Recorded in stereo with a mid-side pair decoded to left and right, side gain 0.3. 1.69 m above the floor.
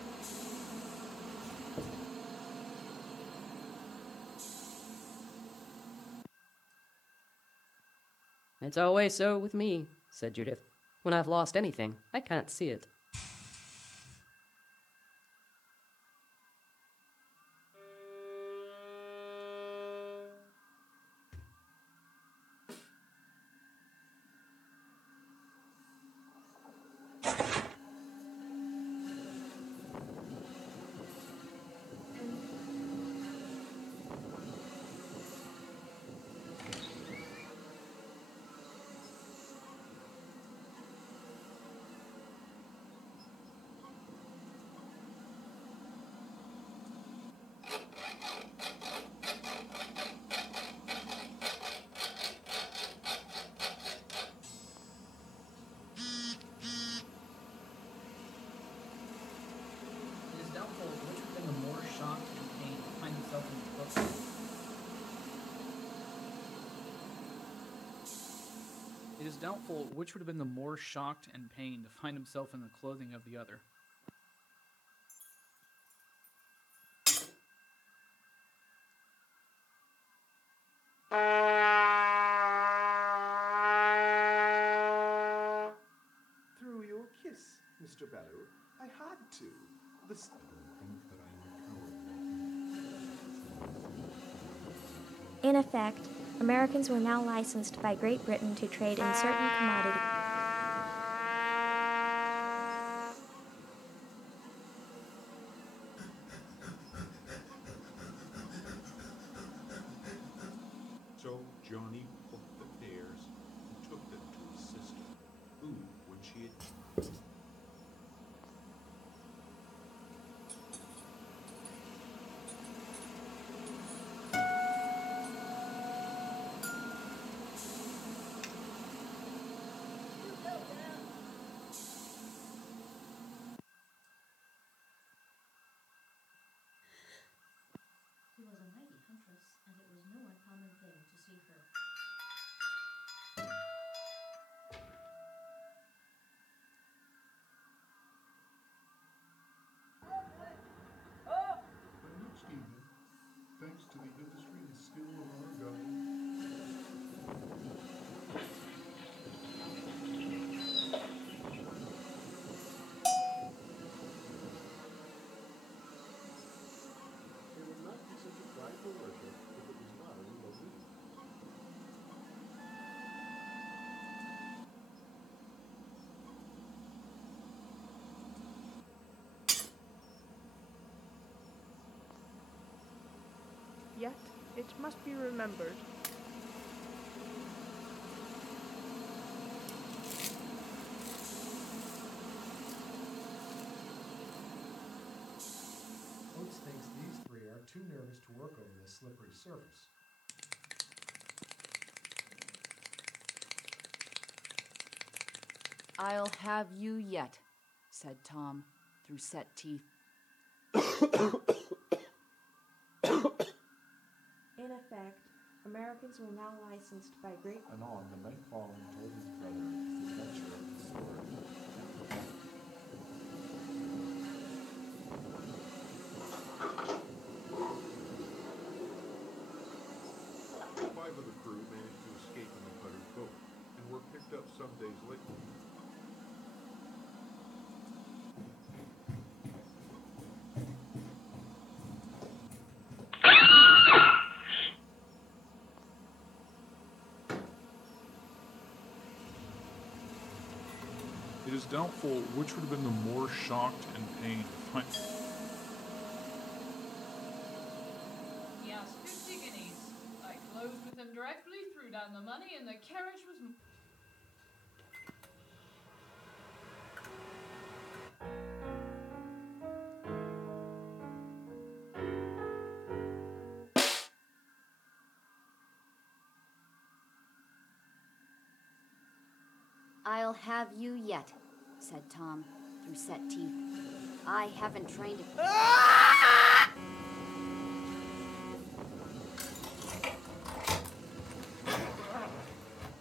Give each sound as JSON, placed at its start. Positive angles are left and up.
{"t": 1.4, "sound": "writing", "azimuth_deg": 15, "distance_m": 4.0}
{"t": 8.6, "sound": "a woman speaking", "azimuth_deg": 30, "distance_m": 0.5}
{"t": 13.1, "sound": "frying", "azimuth_deg": 25, "distance_m": 8.5}
{"t": 17.7, "sound": "a violin", "azimuth_deg": 35, "distance_m": 3.5}
{"t": 21.3, "sound": "a thud", "azimuth_deg": 55, "distance_m": 4.5}
{"t": 22.7, "sound": "a snare drum", "azimuth_deg": 15, "distance_m": 2.0}
{"t": 27.2, "sound": "tearing paper", "azimuth_deg": -60, "distance_m": 0.7}
{"t": 32.1, "sound": "a violin", "azimuth_deg": 5, "distance_m": 5.0}
{"t": 36.6, "sound": "a squeak", "azimuth_deg": 20, "distance_m": 6.5}
{"t": 47.6, "sound": "an alarm clock", "azimuth_deg": 5, "distance_m": 4.5}
{"t": 54.4, "sound": "a chime", "azimuth_deg": 60, "distance_m": 7.5}
{"t": 56.0, "sound": "a phone buzzing", "azimuth_deg": -5, "distance_m": 0.6}
{"t": 60.3, "sound": "a man speaking", "azimuth_deg": 55, "distance_m": 3.0}
{"t": 64.0, "sound": "a door slam", "azimuth_deg": -55, "distance_m": 1.7}
{"t": 69.2, "sound": "a man speaking", "azimuth_deg": -10, "distance_m": 0.6}
{"t": 75.1, "sound": "keys jangling", "azimuth_deg": 35, "distance_m": 7.0}
{"t": 77.1, "sound": "breaking glass", "azimuth_deg": 10, "distance_m": 4.5}
{"t": 81.1, "sound": "a trumpet", "azimuth_deg": 60, "distance_m": 1.4}
{"t": 86.6, "sound": "a man speaking", "azimuth_deg": -10, "distance_m": 1.8}
{"t": 90.4, "sound": "a man speaking", "azimuth_deg": 35, "distance_m": 4.5}
{"t": 95.4, "sound": "a woman speaking", "azimuth_deg": -30, "distance_m": 0.6}
{"t": 99.0, "sound": "a trumpet", "azimuth_deg": 50, "distance_m": 0.8}
{"t": 106.0, "sound": "breathing", "azimuth_deg": 65, "distance_m": 4.5}
{"t": 111.2, "sound": "a man speaking", "azimuth_deg": 60, "distance_m": 2.0}
{"t": 116.6, "sound": "writing", "azimuth_deg": -10, "distance_m": 1.9}
{"t": 120.5, "sound": "cutlery clinking", "azimuth_deg": -30, "distance_m": 2.5}
{"t": 124.3, "sound": "a guitar", "azimuth_deg": 55, "distance_m": 6.0}
{"t": 126.6, "sound": "a bell", "azimuth_deg": 15, "distance_m": 1.4}
{"t": 128.4, "sound": "a finger snap", "azimuth_deg": 25, "distance_m": 4.0}
{"t": 130.2, "sound": "a child speaking", "azimuth_deg": -55, "distance_m": 2.5}
{"t": 136.8, "sound": "a gasp", "azimuth_deg": 60, "distance_m": 8.5}
{"t": 138.4, "sound": "a woman speaking", "azimuth_deg": 50, "distance_m": 6.5}
{"t": 141.7, "sound": "a doorbell", "azimuth_deg": 50, "distance_m": 3.0}
{"t": 143.4, "sound": "a guitar", "azimuth_deg": 60, "distance_m": 5.0}
{"t": 144.7, "sound": "a gunshot", "azimuth_deg": 40, "distance_m": 2.5}
{"t": 150.0, "sound": "a shout", "azimuth_deg": -30, "distance_m": 1.9}
{"t": 152.0, "sound": "a man speaking", "azimuth_deg": 25, "distance_m": 7.5}
{"t": 158.3, "sound": "a squeak", "azimuth_deg": 65, "distance_m": 3.0}
{"t": 163.1, "sound": "a bell", "azimuth_deg": 5, "distance_m": 1.0}
{"t": 167.5, "sound": "a man speaking", "azimuth_deg": -55, "distance_m": 2.0}
{"t": 172.6, "sound": "a trumpet", "azimuth_deg": -25, "distance_m": 1.8}
{"t": 179.5, "sound": "breaking glass", "azimuth_deg": -65, "distance_m": 2.5}
{"t": 184.0, "sound": "a woman speaking", "azimuth_deg": -15, "distance_m": 0.5}
{"t": 186.0, "sound": "a pop", "azimuth_deg": -30, "distance_m": 3.0}
{"t": 189.9, "sound": "chewing", "azimuth_deg": 35, "distance_m": 1.5}
{"t": 196.3, "sound": "a man speaking", "azimuth_deg": 5, "distance_m": 4.5}
{"t": 200.3, "sound": "a finger snap", "azimuth_deg": 20, "distance_m": 0.6}
{"t": 206.0, "sound": "a woman speaking", "azimuth_deg": 25, "distance_m": 0.6}
{"t": 210.7, "sound": "a cough", "azimuth_deg": 10, "distance_m": 0.5}
{"t": 214.6, "sound": "a woman speaking", "azimuth_deg": -35, "distance_m": 1.5}
{"t": 217.7, "sound": "a man speaking", "azimuth_deg": -55, "distance_m": 3.0}
{"t": 222.1, "sound": "a door slam", "azimuth_deg": 15, "distance_m": 6.0}
{"t": 226.2, "sound": "a sliding door", "azimuth_deg": 55, "distance_m": 8.0}
{"t": 231.0, "sound": "a man speaking", "azimuth_deg": 30, "distance_m": 2.0}
{"t": 235.3, "sound": "a squeak", "azimuth_deg": 30, "distance_m": 5.5}
{"t": 238.4, "sound": "running footsteps", "azimuth_deg": 55, "distance_m": 9.0}
{"t": 243.1, "sound": "a scream", "azimuth_deg": 50, "distance_m": 1.3}
{"t": 247.3, "sound": "a door slam", "azimuth_deg": 5, "distance_m": 3.0}
{"t": 249.3, "sound": "a microwave", "azimuth_deg": 10, "distance_m": 5.5}
{"t": 251.4, "sound": "a man speaking", "azimuth_deg": 25, "distance_m": 1.0}
{"t": 254.9, "sound": "a clink", "azimuth_deg": 55, "distance_m": 3.0}
{"t": 258.6, "sound": "a woman speaking", "azimuth_deg": 45, "distance_m": 4.0}
{"t": 263.6, "sound": "a microwave", "azimuth_deg": 10, "distance_m": 2.0}
{"t": 268.2, "sound": "a piano", "azimuth_deg": -60, "distance_m": 1.5}
{"t": 273.8, "sound": "a snare drum", "azimuth_deg": 25, "distance_m": 0.5}
{"t": 280.1, "sound": "a woman speaking", "azimuth_deg": 20, "distance_m": 1.0}
{"t": 285.4, "sound": "a scream", "azimuth_deg": 50, "distance_m": 1.1}
{"t": 286.8, "sound": "a phone buzzing", "azimuth_deg": 30, "distance_m": 2.5}
{"t": 289.4, "sound": "keys jangling", "azimuth_deg": 35, "distance_m": 9.0}
{"t": 290.8, "sound": "a zipper", "azimuth_deg": 25, "distance_m": 3.0}